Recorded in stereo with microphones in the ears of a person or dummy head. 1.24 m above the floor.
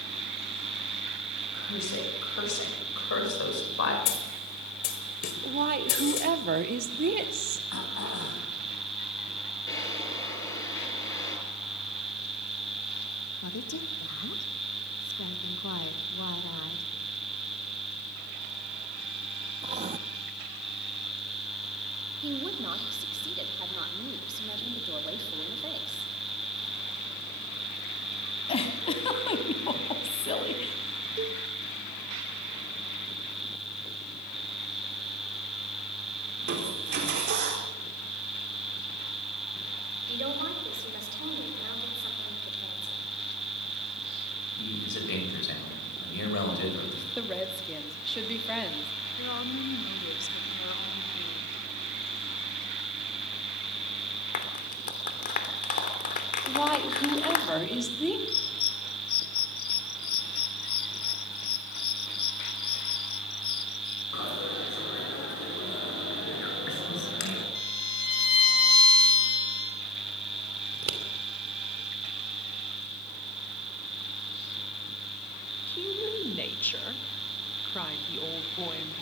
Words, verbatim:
Who say cursing? Curse those five. Why, whoever is this? Uh-uh. What did that? Skunk inquired, wide-eyed. He would not have succeeded had not Moose met in the doorway full in the face. Oh, silly. If you don't like this, you must tell me, and I'll get something you could fancy. He is a dangerous animal, a near relative of the... The Redskins should be friends. There are many motives, but there are only few. Why, whoever is this? Human nature, cried the old boy.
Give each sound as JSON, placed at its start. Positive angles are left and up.
{"t": 1.5, "sound": "a woman speaking", "side_deg": 65, "distance_m": 9.0}
{"t": 4.0, "sound": "a snare drum", "side_deg": 40, "distance_m": 1.4}
{"t": 5.4, "sound": "a woman speaking", "side_deg": -50, "distance_m": 1.1}
{"t": 7.7, "sound": "throat clearing", "side_deg": 75, "distance_m": 4.0}
{"t": 9.7, "sound": "a drawer", "side_deg": 20, "distance_m": 5.5}
{"t": 13.4, "sound": "a woman speaking", "side_deg": 75, "distance_m": 1.7}
{"t": 19.6, "sound": "writing", "side_deg": -35, "distance_m": 0.9}
{"t": 22.2, "sound": "a woman speaking", "side_deg": -25, "distance_m": 2.5}
{"t": 28.5, "sound": "a giggle", "side_deg": 25, "distance_m": 1.8}
{"t": 31.2, "sound": "a cowbell", "side_deg": -40, "distance_m": 0.9}
{"t": 36.4, "sound": "crushing", "side_deg": -55, "distance_m": 4.5}
{"t": 40.1, "sound": "a woman speaking", "side_deg": -50, "distance_m": 5.5}
{"t": 44.6, "sound": "a man speaking", "side_deg": 70, "distance_m": 7.0}
{"t": 47.2, "sound": "a woman speaking", "side_deg": 5, "distance_m": 1.9}
{"t": 49.2, "sound": "a woman speaking", "side_deg": 85, "distance_m": 2.0}
{"t": 54.3, "sound": "a clap", "side_deg": 45, "distance_m": 2.5}
{"t": 56.4, "sound": "a woman speaking", "side_deg": 0, "distance_m": 3.0}
{"t": 58.3, "sound": "a bird", "side_deg": 50, "distance_m": 1.1}
{"t": 64.1, "sound": "a dropped coin", "side_deg": 65, "distance_m": 5.5}
{"t": 67.5, "sound": "a violin", "side_deg": 60, "distance_m": 6.5}
{"t": 70.7, "sound": "scissors", "side_deg": -60, "distance_m": 2.5}
{"t": 75.7, "sound": "a woman speaking", "side_deg": 10, "distance_m": 1.7}